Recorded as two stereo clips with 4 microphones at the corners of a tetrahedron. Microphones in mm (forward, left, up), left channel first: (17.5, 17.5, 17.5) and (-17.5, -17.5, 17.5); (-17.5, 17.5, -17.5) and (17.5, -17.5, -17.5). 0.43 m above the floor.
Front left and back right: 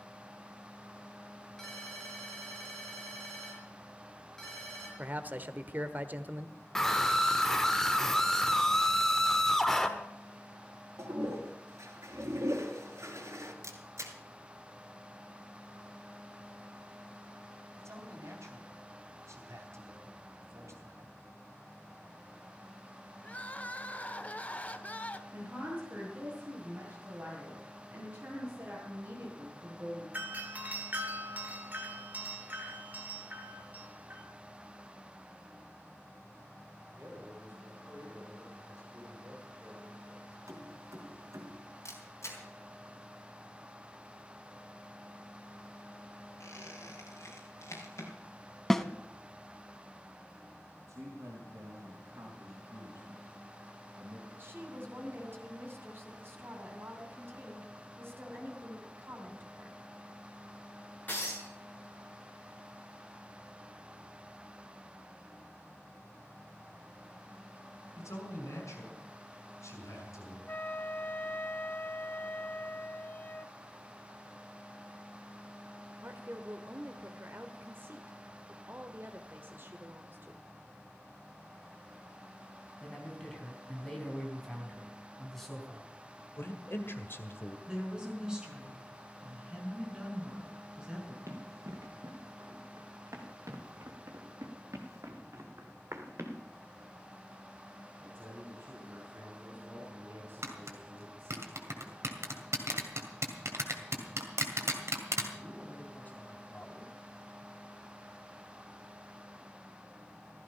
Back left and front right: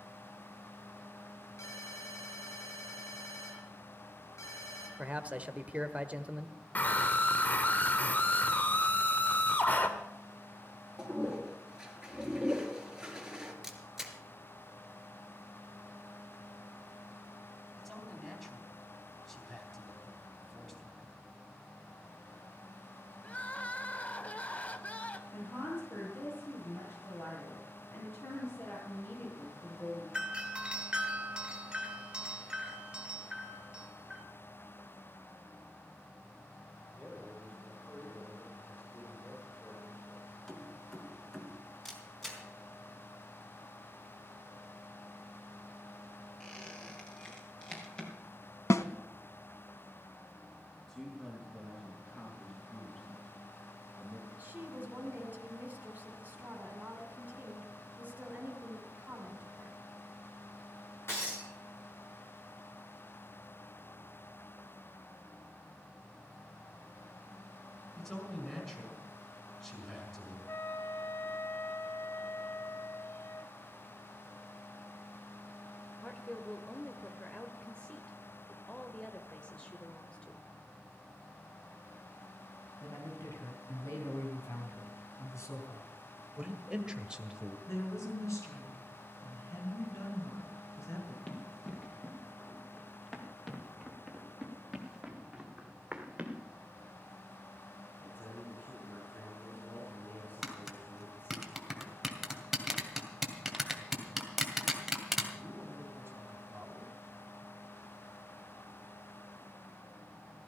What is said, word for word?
Perhaps I shall be purified, gentlemen. She was wondering to be mistress of the Strata and all it contained was still anything but common to her. It's only natural she had to live. Hartfield will only put her out of conceit with all the other places she belongs to. Then I lifted her and laid her where we found her, on the sofa. What an entrance into the... There was a mystery, and Henry Dunbar was everything.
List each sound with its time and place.
1.6 s a ringtone: 125° left, 5.5 m
5.0 s a man speaking: 95° right, 1.1 m
6.8 s a scream: 120° left, 1.1 m
11.0 s a toilet flushing: 120° right, 2.5 m
13.6 s a camera shutter: 125° right, 2 m
17.8 s a man speaking: 140° right, 3.5 m
23.2 s crying: 90° left, 0.9 m
25.3 s a woman speaking: 170° left, 8.5 m
30.1 s a doorbell: 105° right, 1.8 m
37.0 s a man speaking: 175° right, 9 m
40.5 s keys jangling: 150° right, 3 m
41.9 s a camera shutter: 55° left, 4 m
46.4 s a squeak: 65° left, 4.5 m
48.7 s a snare drum: 125° left, 0.8 m
50.9 s a man speaking: 145° right, 3.5 m
54.3 s a woman speaking: 95° right, 3 m
61.1 s breaking glass: 100° left, 9 m
68.0 s a man speaking: 55° left, 6 m
70.5 s a flute: 95° left, 0.6 m
76.0 s a woman speaking: 165° right, 1.1 m
82.8 s a man speaking: 130° left, 4 m
86.4 s a man speaking: 25° left, 1.8 m
87.7 s a woman speaking: 150° left, 5.5 m
91.3 s running footsteps: 155° right, 3.5 m; by 96.4 s 110° right, 3 m
98.0 s a man speaking: 175° right, 5 m
100.4 s tapping: 130° right, 2 m
105.4 s a man speaking: 5° right, 2.5 m